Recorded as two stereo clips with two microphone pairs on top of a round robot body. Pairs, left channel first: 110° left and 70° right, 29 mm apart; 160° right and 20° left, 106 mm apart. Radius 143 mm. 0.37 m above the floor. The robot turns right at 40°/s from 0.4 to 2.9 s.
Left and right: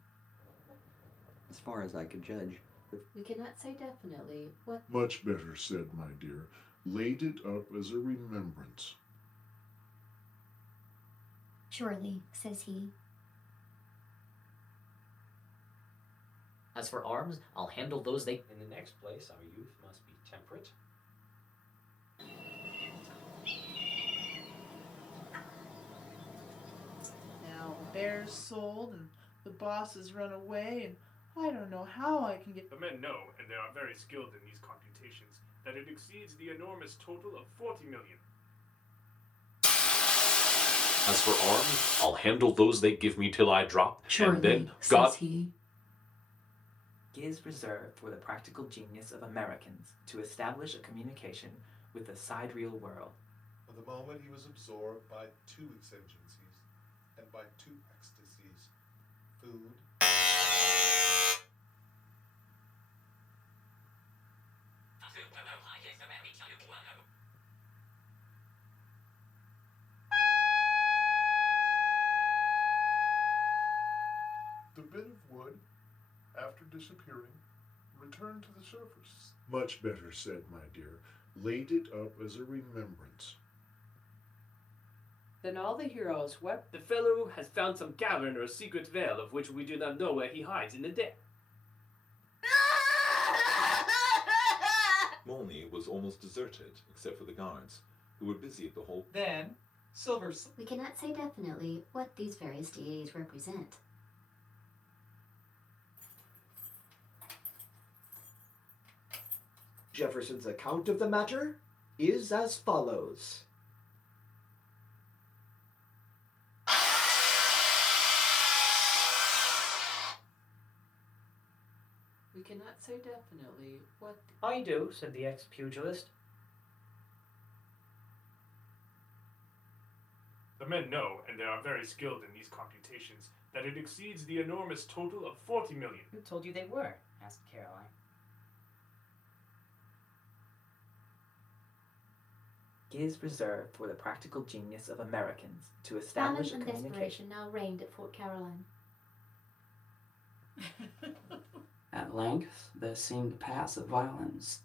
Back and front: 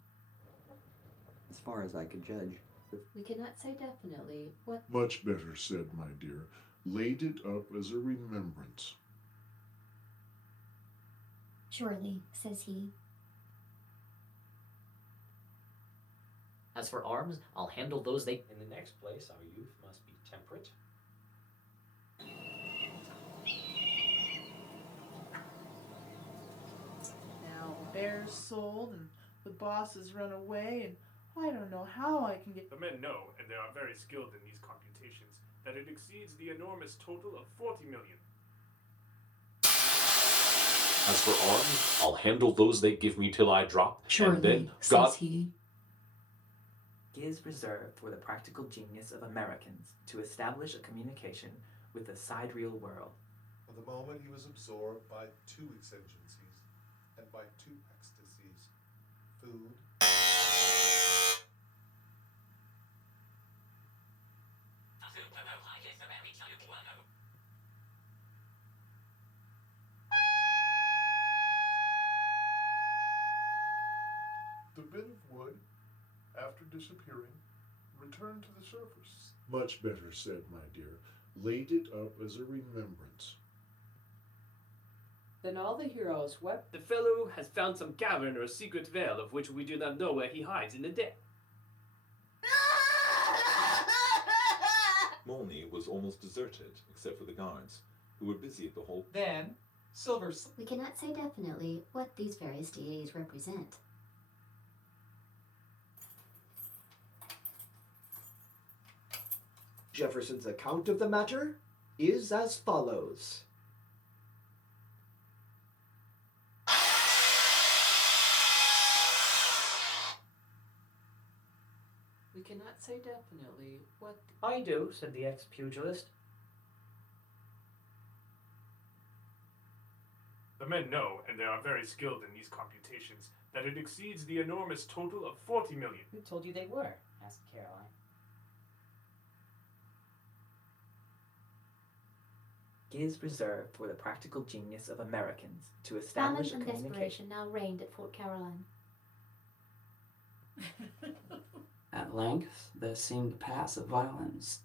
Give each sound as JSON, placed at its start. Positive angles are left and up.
{"t": 1.5, "sound": "a man speaking", "azimuth_deg": -40, "distance_m": 0.8}
{"t": 3.1, "sound": "a woman speaking", "azimuth_deg": -130, "distance_m": 1.7}
{"t": 4.9, "sound": "a man speaking", "azimuth_deg": -100, "distance_m": 0.8}
{"t": 11.7, "sound": "a woman speaking", "azimuth_deg": -5, "distance_m": 1.0}
{"t": 16.8, "sound": "a man speaking", "azimuth_deg": 105, "distance_m": 0.9}
{"t": 18.5, "sound": "a man speaking", "azimuth_deg": -80, "distance_m": 2.0}
{"t": 22.2, "sound": "a bird", "azimuth_deg": -100, "distance_m": 1.7}
{"t": 27.4, "sound": "a woman speaking", "azimuth_deg": -130, "distance_m": 1.2}
{"t": 32.7, "sound": "a man speaking", "azimuth_deg": -55, "distance_m": 1.2}
{"t": 39.6, "sound": "a hiss", "azimuth_deg": 110, "distance_m": 0.7}
{"t": 41.1, "sound": "a man speaking", "azimuth_deg": 0, "distance_m": 0.9}
{"t": 44.1, "sound": "a woman speaking", "azimuth_deg": -125, "distance_m": 2.5}
{"t": 47.1, "sound": "a man speaking", "azimuth_deg": -135, "distance_m": 1.4}
{"t": 53.7, "sound": "a man speaking", "azimuth_deg": -105, "distance_m": 2.0}
{"t": 60.0, "sound": "a buzzer", "azimuth_deg": -30, "distance_m": 0.6}
{"t": 65.0, "sound": "whispering", "azimuth_deg": -125, "distance_m": 1.4}
{"t": 70.1, "sound": "a trumpet", "azimuth_deg": -130, "distance_m": 1.4}
{"t": 74.7, "sound": "a man speaking", "azimuth_deg": 160, "distance_m": 1.5}
{"t": 79.5, "sound": "a man speaking", "azimuth_deg": 20, "distance_m": 1.0}
{"t": 85.4, "sound": "a woman speaking", "azimuth_deg": 45, "distance_m": 1.0}
{"t": 86.7, "sound": "a man speaking", "azimuth_deg": 130, "distance_m": 1.3}
{"t": 92.4, "sound": "crying", "azimuth_deg": -165, "distance_m": 0.8}
{"t": 95.2, "sound": "a man speaking", "azimuth_deg": 170, "distance_m": 0.9}
{"t": 99.1, "sound": "a woman speaking", "azimuth_deg": -75, "distance_m": 2.0}
{"t": 100.6, "sound": "a woman speaking", "azimuth_deg": -120, "distance_m": 2.0}
{"t": 106.0, "sound": "keys jangling", "azimuth_deg": -75, "distance_m": 1.8}
{"t": 109.9, "sound": "a man speaking", "azimuth_deg": 140, "distance_m": 0.9}
{"t": 116.7, "sound": "a drill", "azimuth_deg": -135, "distance_m": 1.8}
{"t": 122.3, "sound": "a woman speaking", "azimuth_deg": -65, "distance_m": 1.4}
{"t": 124.4, "sound": "a man speaking", "azimuth_deg": 175, "distance_m": 1.4}
{"t": 130.6, "sound": "a man speaking", "azimuth_deg": -100, "distance_m": 1.8}
{"t": 136.1, "sound": "a man speaking", "azimuth_deg": 35, "distance_m": 1.3}
{"t": 142.9, "sound": "a man speaking", "azimuth_deg": -115, "distance_m": 1.5}
{"t": 146.2, "sound": "a woman speaking", "azimuth_deg": -95, "distance_m": 1.4}
{"t": 150.6, "sound": "a giggle", "azimuth_deg": -50, "distance_m": 1.6}
{"t": 151.9, "sound": "a man speaking", "azimuth_deg": -70, "distance_m": 2.5}